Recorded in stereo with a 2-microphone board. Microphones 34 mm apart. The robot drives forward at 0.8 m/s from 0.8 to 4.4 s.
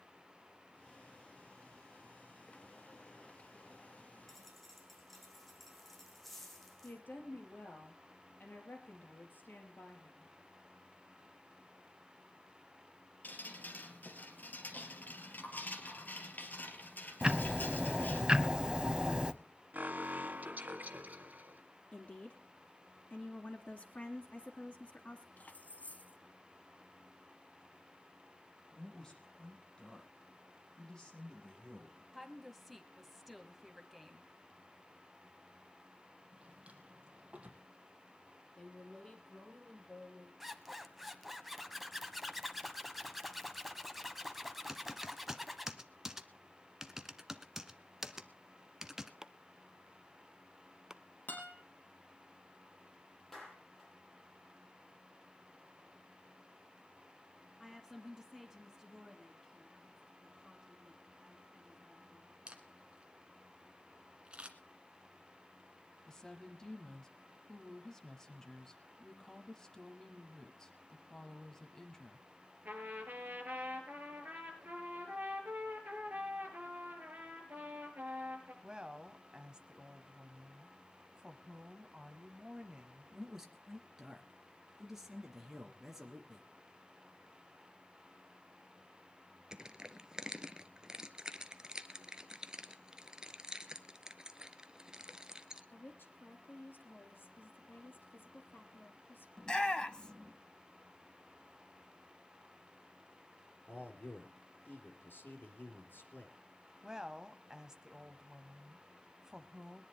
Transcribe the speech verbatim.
He had done me well, and I reckoned I would stand by him. Indeed. And you were one of those friends, I suppose, Mister Oscar? When it was quite dark, we descended the hill. Hide and go seek was still the favorite game. They were many growing and growing. I have something to say to Mister Warlake. The seven demons, who were his messengers, recall the stormy roots, the followers of Indra. Well, asked the old woman, for whom are you mourning? When it was quite dark, we descended the hill resolutely. Which correctly used voice is the greatest physical factor of history? Ass! All Europe, eager to see the Union split. Well, asked the old woman, for whom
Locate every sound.
4.3 s a dropped coin: 5° left (ahead or behind), 4.5 m
6.8 s a woman speaking: 60° left (ahead or behind), 4.5 m
13.2 s dripping: 55° left (ahead or behind), 3 m
17.2 s ticking: 25° right (ahead or behind), 1.1 m
19.7 s an alarm: 55° right (ahead or behind), 1.3 m
21.9 s a woman speaking: 40° left (ahead or behind), 2 m
25.4 s keys jangling: 50° left (ahead or behind), 1.3 m
28.7 s a man speaking: 20° left (ahead or behind), 8.5 m
32.1 s a woman speaking: centre (ahead or behind), 1.4 m
36.3 s a drawer: 35° right (ahead or behind), 3.5 m
38.6 s a woman speaking: 15° left (ahead or behind), 4.5 m
40.4 s a zipper: 5° right (ahead or behind), 1.4 m
44.7 s typing on a keyboard: 15° right (ahead or behind), 1.0 m
49.2 s chopping: 15° right (ahead or behind), 0.6 m
51.3 s a guitar: 55° left (ahead or behind), 5.5 m
53.3 s a clap: 5° left (ahead or behind), 7 m
57.6 s a woman speaking: centre (ahead or behind), 2 m
62.5 s a camera shutter: 30° right (ahead or behind), 1.8 m
66.1 s a woman speaking: 15° left (ahead or behind), 1.5 m
72.7 s a trumpet: 55° right (ahead or behind), 6.5 m
78.6 s a woman speaking: 25° right (ahead or behind), 1.2 m
83.1 s a man speaking: 10° right (ahead or behind), 3.5 m
89.5 s crushing: 20° right (ahead or behind), 0.9 m
95.7 s a woman speaking: 70° left (ahead or behind), 3.5 m
99.4 s a shout: 20° left (ahead or behind), 1.6 m
103.7 s a man speaking: 70° left (ahead or behind), 3 m
106.8 s a woman speaking: 15° right (ahead or behind), 1.3 m